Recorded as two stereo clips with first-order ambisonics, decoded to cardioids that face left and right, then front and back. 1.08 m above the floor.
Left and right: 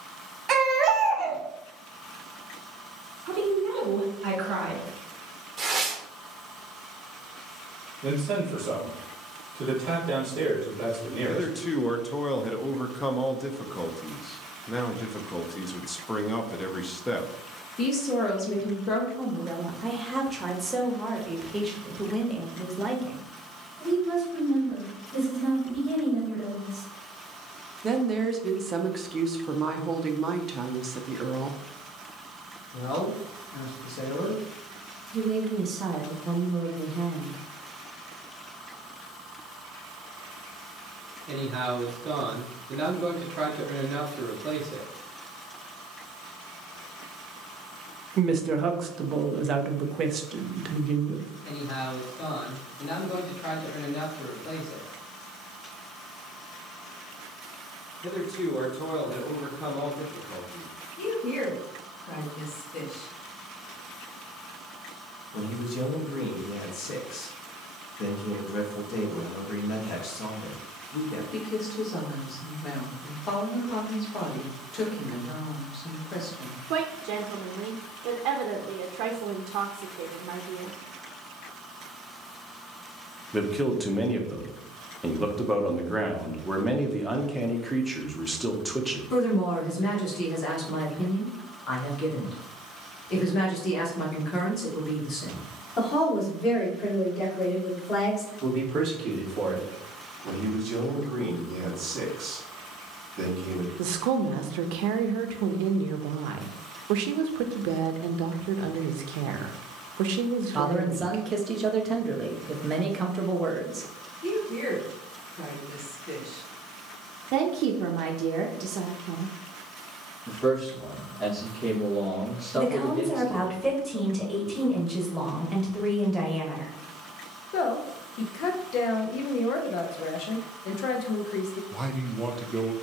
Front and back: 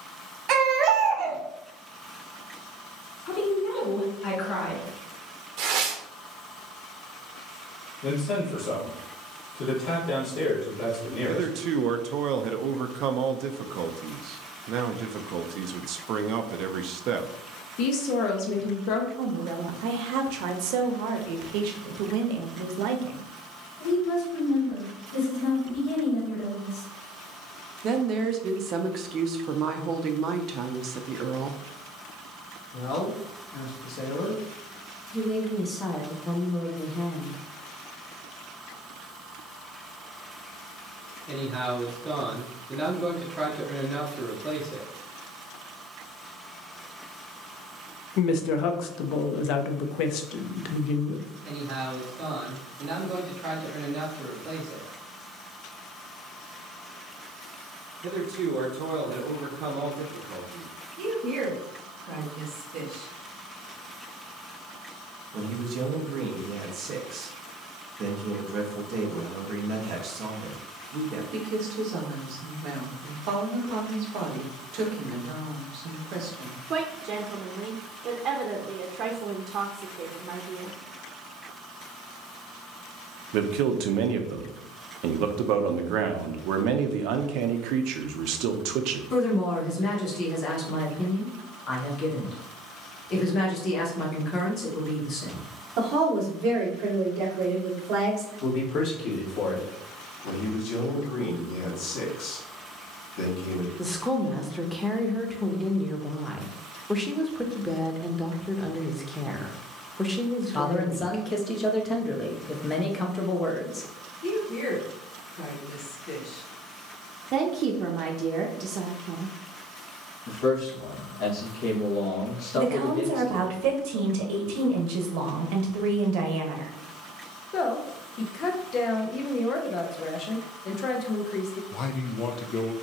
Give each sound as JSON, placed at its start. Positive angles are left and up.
{"t": 0.5, "sound": "a baby crying", "azimuth_deg": -145, "distance_m": 1.0}
{"t": 3.2, "sound": "a woman speaking", "azimuth_deg": -50, "distance_m": 2.5}
{"t": 5.6, "sound": "tearing paper", "azimuth_deg": -165, "distance_m": 0.8}
{"t": 8.0, "sound": "a man speaking", "azimuth_deg": -35, "distance_m": 1.4}
{"t": 11.3, "sound": "a man speaking", "azimuth_deg": 165, "distance_m": 0.5}
{"t": 17.8, "sound": "a woman speaking", "azimuth_deg": 25, "distance_m": 1.1}
{"t": 19.2, "sound": "a woman speaking", "azimuth_deg": -170, "distance_m": 0.9}
{"t": 23.8, "sound": "a woman speaking", "azimuth_deg": 5, "distance_m": 2.5}
{"t": 27.8, "sound": "a woman speaking", "azimuth_deg": -150, "distance_m": 0.6}
{"t": 32.7, "sound": "a man speaking", "azimuth_deg": 45, "distance_m": 1.1}
{"t": 35.1, "sound": "a woman speaking", "azimuth_deg": -55, "distance_m": 0.6}
{"t": 41.3, "sound": "a man speaking", "azimuth_deg": -110, "distance_m": 0.8}
{"t": 48.2, "sound": "a woman speaking", "azimuth_deg": -30, "distance_m": 0.6}
{"t": 51.4, "sound": "a man speaking", "azimuth_deg": 125, "distance_m": 2.0}
{"t": 58.0, "sound": "a man speaking", "azimuth_deg": 165, "distance_m": 1.1}
{"t": 61.0, "sound": "a woman speaking", "azimuth_deg": 125, "distance_m": 2.0}
{"t": 65.3, "sound": "a man speaking", "azimuth_deg": 130, "distance_m": 1.1}
{"t": 71.3, "sound": "a woman speaking", "azimuth_deg": 150, "distance_m": 1.5}
{"t": 76.7, "sound": "a woman speaking", "azimuth_deg": -125, "distance_m": 0.6}
{"t": 83.3, "sound": "a man speaking", "azimuth_deg": 180, "distance_m": 0.7}
{"t": 89.1, "sound": "a woman speaking", "azimuth_deg": 45, "distance_m": 1.4}
{"t": 95.8, "sound": "a woman speaking", "azimuth_deg": 140, "distance_m": 1.9}
{"t": 98.4, "sound": "a man speaking", "azimuth_deg": -35, "distance_m": 1.5}
{"t": 100.2, "sound": "a man speaking", "azimuth_deg": -20, "distance_m": 1.7}
{"t": 103.8, "sound": "a woman speaking", "azimuth_deg": -85, "distance_m": 0.7}
{"t": 110.5, "sound": "a man speaking", "azimuth_deg": -40, "distance_m": 0.5}
{"t": 114.2, "sound": "a woman speaking", "azimuth_deg": 40, "distance_m": 1.4}
{"t": 117.3, "sound": "a woman speaking", "azimuth_deg": -130, "distance_m": 0.6}
{"t": 120.3, "sound": "a man speaking", "azimuth_deg": 5, "distance_m": 1.3}
{"t": 122.6, "sound": "a woman speaking", "azimuth_deg": 175, "distance_m": 1.2}
{"t": 127.5, "sound": "a woman speaking", "azimuth_deg": 55, "distance_m": 0.8}
{"t": 131.7, "sound": "a man speaking", "azimuth_deg": -10, "distance_m": 0.5}